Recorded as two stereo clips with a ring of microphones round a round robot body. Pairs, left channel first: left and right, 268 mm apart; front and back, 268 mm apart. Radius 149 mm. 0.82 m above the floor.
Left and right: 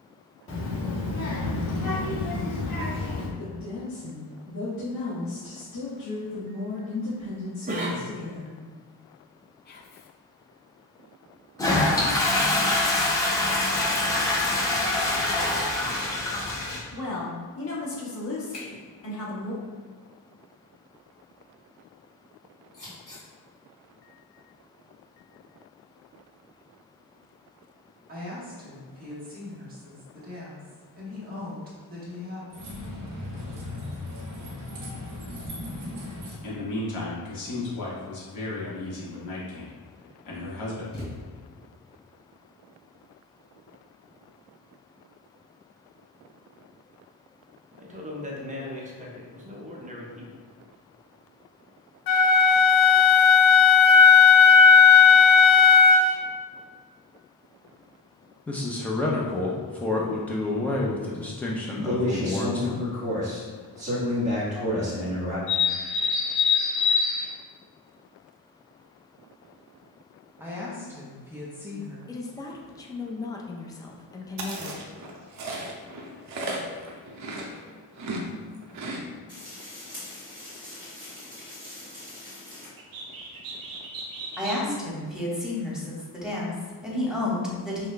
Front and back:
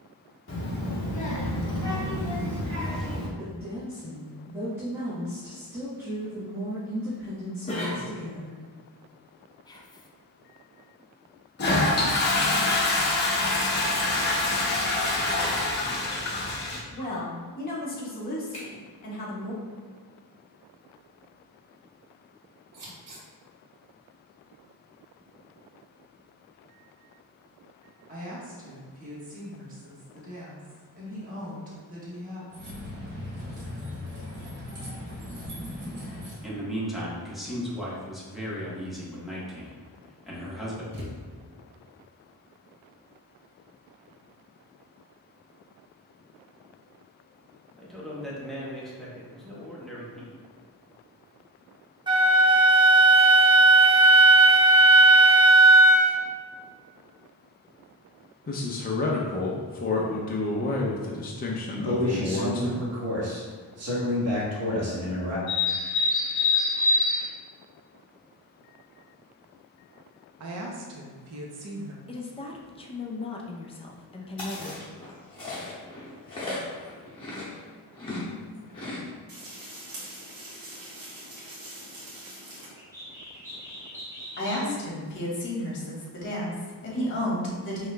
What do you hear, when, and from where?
0.5 s a child speaking: 45° left, 1.2 m; by 3.3 s 90° left, 2.5 m
3.4 s a woman speaking: 100° left, 1.3 m
7.7 s a cough: 50° right, 0.5 m
9.7 s whispering: 65° left, 0.6 m
11.6 s a toilet flushing: 20° left, 0.9 m
16.9 s a woman speaking: 55° left, 1.5 m
18.5 s a finger snap: 65° left, 1.7 m
22.7 s scissors: 150° left, 1.7 m
28.1 s a woman speaking: 135° right, 1.2 m
32.5 s keys jangling: 125° right, 0.8 m
36.4 s a man speaking: 90° left, 1.6 m
40.9 s a thud: 150° left, 1.9 m
47.8 s a man speaking: 85° right, 0.8 m
52.1 s a flute: 105° left, 0.6 m
58.5 s a man speaking: 10° left, 0.5 m
61.8 s a man speaking: 155° right, 1.4 m
65.5 s a bird: 75° left, 1.2 m
70.4 s a woman speaking: 170° right, 0.7 m
72.1 s a woman speaking: 35° left, 0.6 m
74.4 s chewing: 75° right, 0.6 m
79.3 s frying: 165° left, 1.6 m
82.8 s a bird: 100° right, 0.6 m
84.4 s a woman speaking: 5° right, 1.2 m